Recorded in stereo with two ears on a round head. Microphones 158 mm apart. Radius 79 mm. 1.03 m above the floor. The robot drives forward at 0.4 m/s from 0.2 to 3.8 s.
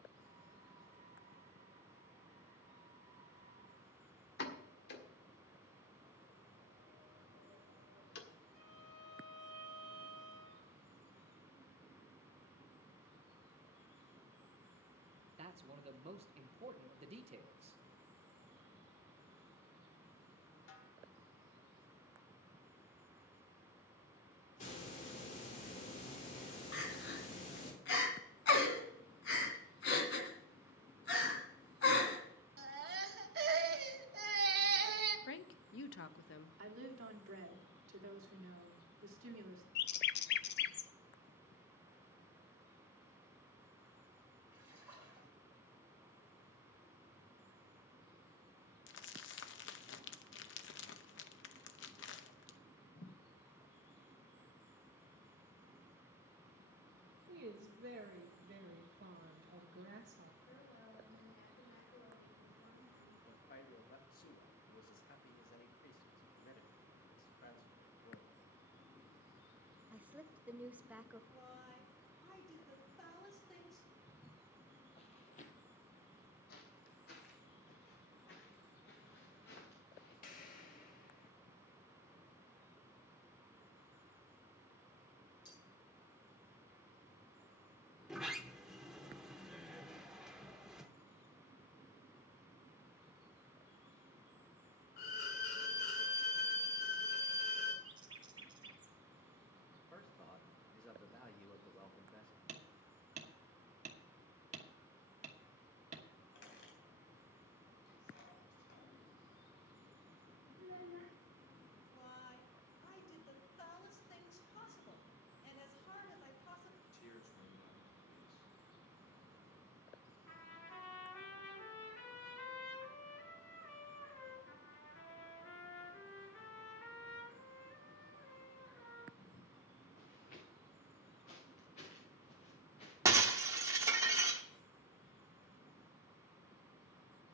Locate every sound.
4.4 s a pop: 65° left (ahead or behind), 1.6 m
8.5 s a violin: 25° left (ahead or behind), 5.5 m
15.4 s a man speaking: 35° right (ahead or behind), 0.8 m
20.7 s a snare drum: 80° left, 1.7 m
24.6 s a hiss: 45° left (ahead or behind), 3 m
26.7 s crying: 70° left (ahead or behind), 2.5 m
32.6 s a baby crying: 60° right (ahead or behind), 1.0 m
35.3 s a woman speaking: 75° left (ahead or behind), 0.7 m
36.6 s a woman speaking: 85° right, 1.9 m
39.8 s a bird: 60° left (ahead or behind), 0.6 m
44.5 s a splash: 10° right (ahead or behind), 3.5 m
48.9 s crumpling: 75° left (ahead or behind), 0.8 m
53.0 s a thud: 50° left (ahead or behind), 1.1 m
57.3 s a woman speaking: 60° right (ahead or behind), 1.2 m
60.5 s a woman speaking: 65° left (ahead or behind), 4 m
63.2 s a man speaking: 55° left (ahead or behind), 1.6 m
69.9 s a woman speaking: 10° right (ahead or behind), 0.5 m
71.3 s a woman speaking: centre (ahead or behind), 2.5 m
74.0 s footsteps: 10° left (ahead or behind), 1.2 m; by 80.1 s 65° left (ahead or behind), 4 m
80.2 s an explosion: 50° left (ahead or behind), 1.6 m
85.5 s cutlery clinking: 25° left (ahead or behind), 6.5 m
88.0 s a sliding door: 5° right (ahead or behind), 0.8 m
95.0 s a violin: 55° left (ahead or behind), 2.5 m
97.8 s a bird: 25° right (ahead or behind), 1.0 m
99.8 s a man speaking: 5° left (ahead or behind), 1.1 m
102.5 s hammering: 45° right (ahead or behind), 1.1 m
106.3 s a squeak: 70° left (ahead or behind), 3.5 m
110.6 s a child speaking: 80° right, 2.0 m
111.9 s a woman speaking: 35° left (ahead or behind), 2.5 m
116.8 s a man speaking: 65° left (ahead or behind), 2.5 m
120.3 s a trumpet: 15° left (ahead or behind), 6 m
124.5 s a trumpet: 75° left (ahead or behind), 3 m
129.1 s footsteps: 60° left (ahead or behind), 6.5 m; by 132.9 s 35° left (ahead or behind), 6 m
133.1 s breaking glass: 15° right (ahead or behind), 1.0 m